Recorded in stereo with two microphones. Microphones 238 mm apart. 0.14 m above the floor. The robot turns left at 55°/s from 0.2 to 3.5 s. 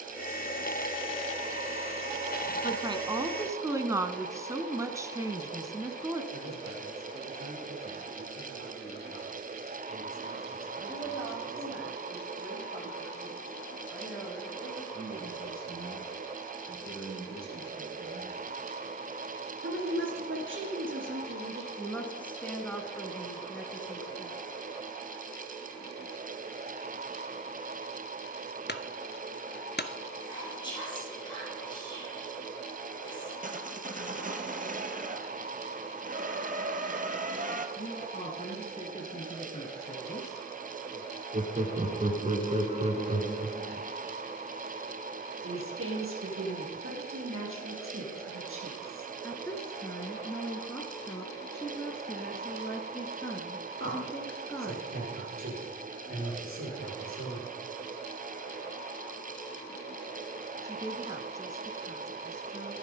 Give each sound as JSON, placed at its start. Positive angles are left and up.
{"t": 2.6, "sound": "a woman speaking", "side_deg": -20, "distance_m": 1.0}
{"t": 6.3, "sound": "a man speaking", "side_deg": -60, "distance_m": 4.5}
{"t": 10.8, "sound": "a woman speaking", "side_deg": -5, "distance_m": 6.5}
{"t": 14.9, "sound": "a man speaking", "side_deg": -40, "distance_m": 3.5}
{"t": 19.6, "sound": "a woman speaking", "side_deg": -55, "distance_m": 3.0}
{"t": 21.8, "sound": "a woman speaking", "side_deg": 5, "distance_m": 1.4}
{"t": 28.7, "sound": "a clunk", "side_deg": 45, "distance_m": 0.8}
{"t": 30.2, "sound": "whispering", "side_deg": 20, "distance_m": 4.5}
{"t": 33.4, "sound": "sawing", "side_deg": -35, "distance_m": 1.0}
{"t": 37.8, "sound": "a man speaking", "side_deg": 30, "distance_m": 1.8}
{"t": 41.3, "sound": "laughter", "side_deg": -30, "distance_m": 1.2}
{"t": 45.4, "sound": "a woman speaking", "side_deg": -60, "distance_m": 4.5}
{"t": 49.2, "sound": "a woman speaking", "side_deg": 10, "distance_m": 1.4}
{"t": 53.8, "sound": "a man speaking", "side_deg": -65, "distance_m": 6.0}
{"t": 60.6, "sound": "a woman speaking", "side_deg": -15, "distance_m": 1.1}